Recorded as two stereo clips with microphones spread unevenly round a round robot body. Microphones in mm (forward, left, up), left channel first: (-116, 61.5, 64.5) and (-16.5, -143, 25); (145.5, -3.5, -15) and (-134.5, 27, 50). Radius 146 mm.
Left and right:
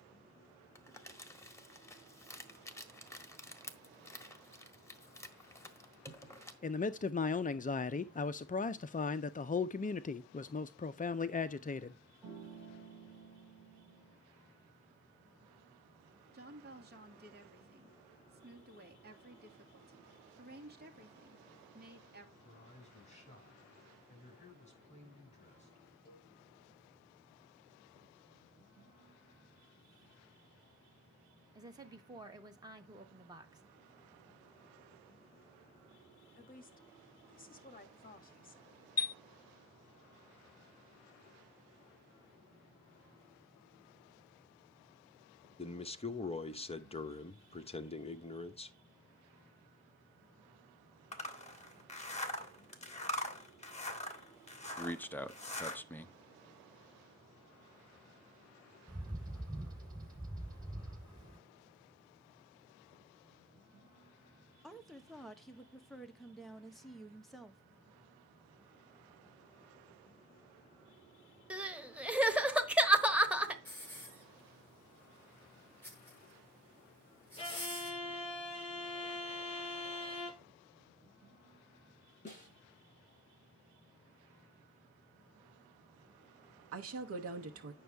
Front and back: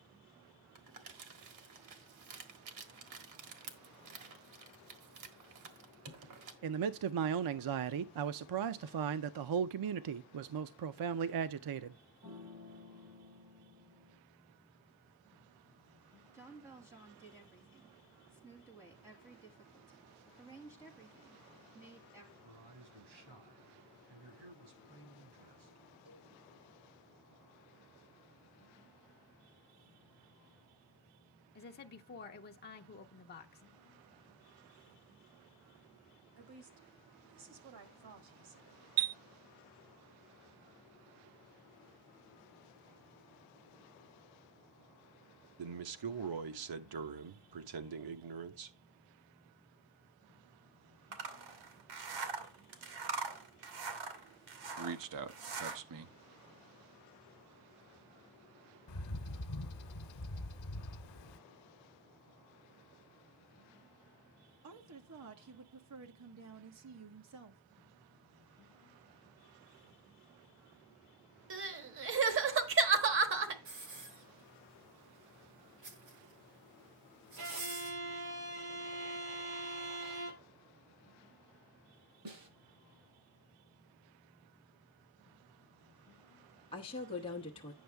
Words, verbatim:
In the midst of my own anxiety, I was surprised to find that the whole community was most profoundly agitated. Jean Valjean did everything, smoothed away every difficulty, arranged everything, made everything. Her eyes were shut, and her hair was plainly dressed. As I said before, it was I who opened the box. At least, this is what I thought he said. Then Miss Gilroy, said Durham, pretending ignorance. He reached out, touched me. Arthur thought he would prefer to come down and see you himself. Oh, God! I shall go down to Tor-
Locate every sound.
0.8 s crumpling: 170° right, 1.6 m
6.6 s a man speaking: 175° left, 0.5 m
12.2 s a piano: 145° right, 7 m
16.3 s a woman speaking: 100° right, 2 m
22.4 s a man speaking: 175° left, 6.5 m
26.1 s a cowbell: 165° left, 7 m
31.6 s a woman speaking: 10° right, 0.7 m
36.4 s a woman speaking: 170° left, 2 m
39.0 s a chime: 175° left, 0.5 m
45.6 s a man speaking: 175° right, 1.1 m
51.1 s a zipper: straight behind, 2 m
54.8 s a man speaking: 160° right, 0.9 m
58.9 s a bird: 15° left, 1.2 m
64.6 s a woman speaking: 150° right, 1.3 m
71.5 s crying: 155° right, 1.2 m
73.7 s a hiss: 165° right, 7.5 m
77.4 s a violin: straight behind, 8 m
82.2 s a snare drum: 170° left, 7.5 m
86.7 s a woman speaking: 75° right, 1.0 m